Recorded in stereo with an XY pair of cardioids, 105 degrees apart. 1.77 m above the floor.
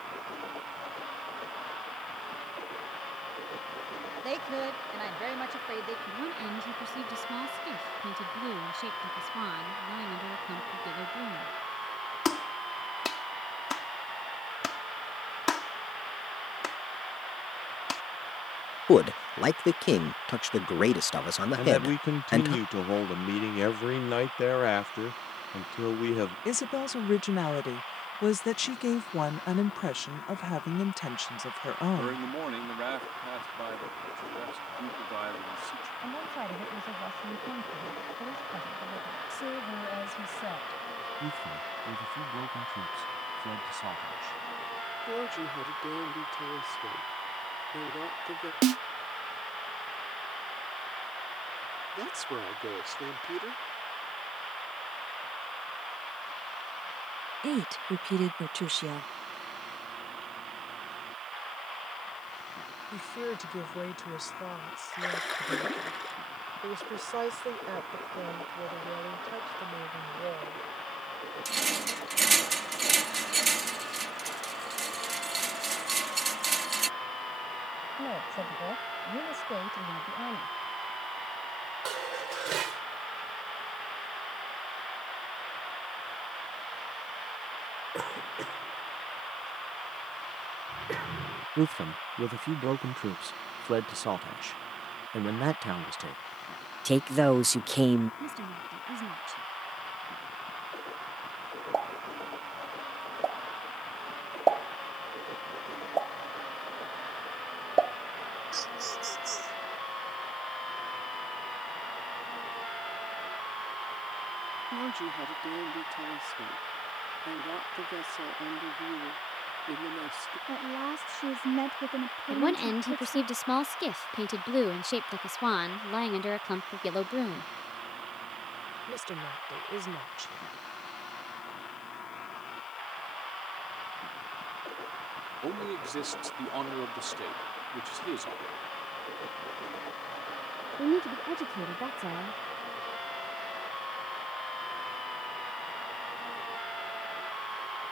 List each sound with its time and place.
4.2 s a woman speaking: 40° right
6.1 s a woman speaking: 60° right
12.2 s a clap: 40° left
18.9 s a man speaking: 55° left
21.6 s a man speaking: 65° left
26.4 s a woman speaking: 60° left
32.0 s a man speaking: 60° right
36.0 s a woman speaking: 25° right
39.3 s a woman speaking: 40° left
41.2 s a man speaking: 65° right
45.1 s a woman speaking: straight ahead
48.6 s a snare drum: 70° right
51.9 s a man speaking: 40° right
57.4 s a woman speaking: 60° right
62.9 s a woman speaking: 25° left
64.9 s a splash: 20° left
66.6 s a woman speaking: 55° right
71.5 s a rattle: 30° right
78.0 s a woman speaking: 15° left
81.8 s dishes clattering: 70° right
87.9 s a cough: 40° right
91.6 s a man speaking: 65° right
96.8 s a man speaking: 10° right
98.2 s a woman speaking: 60° right
101.7 s a pop: 35° right
108.5 s laughter: 65° right
114.7 s a woman speaking: 65° right
120.5 s a woman speaking: 60° right
122.3 s a woman speaking: 20° left
128.9 s a woman speaking: 60° right
135.4 s a man speaking: 60° right
140.8 s a woman speaking: 40° right